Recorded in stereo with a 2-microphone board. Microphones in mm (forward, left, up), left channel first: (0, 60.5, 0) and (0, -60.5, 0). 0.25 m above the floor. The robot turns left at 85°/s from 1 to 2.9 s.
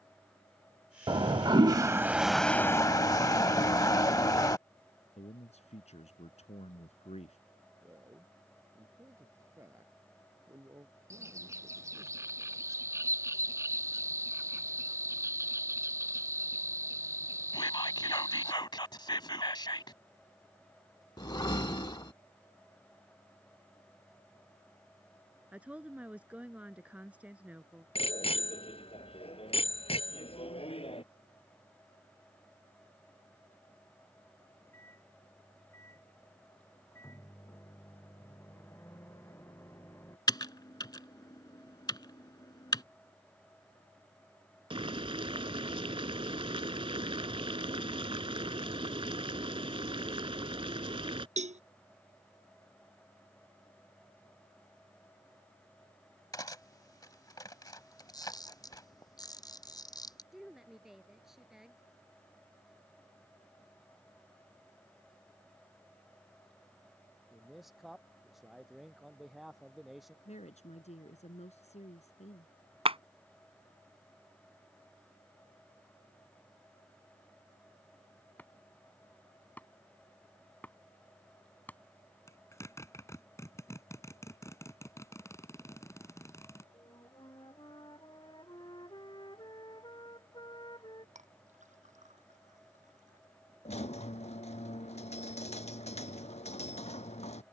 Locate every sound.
1.1 s a toilet flushing: 75° right; by 4.6 s 130° left
5.2 s a man speaking: 65° left (ahead or behind)
7.8 s a man speaking: 25° right (ahead or behind)
11.1 s a bird: 25° right (ahead or behind)
17.5 s whispering: 35° left (ahead or behind)
21.2 s a whoosh: 35° left (ahead or behind)
25.5 s a woman speaking: 10° right (ahead or behind)
27.9 s a bicycle bell: 50° left (ahead or behind)
34.4 s a microwave: 20° left (ahead or behind)
40.3 s typing on a keyboard: 35° left (ahead or behind)
44.7 s boiling: 50° right (ahead or behind)
51.4 s a cowbell: 75° right (ahead or behind)
56.3 s cutlery clinking: 30° left (ahead or behind)
58.0 s a camera shutter: 30° left (ahead or behind)
60.3 s a woman speaking: 5° right (ahead or behind)
67.3 s a man speaking: centre (ahead or behind)
70.2 s a woman speaking: 70° left (ahead or behind)
72.8 s a clap: 50° right (ahead or behind)
78.4 s chopping: 15° left (ahead or behind)
82.3 s a zipper: 25° left (ahead or behind)
86.7 s a flute: 40° left (ahead or behind)
91.2 s a clink: 80° right
93.7 s a squeak: 65° left (ahead or behind)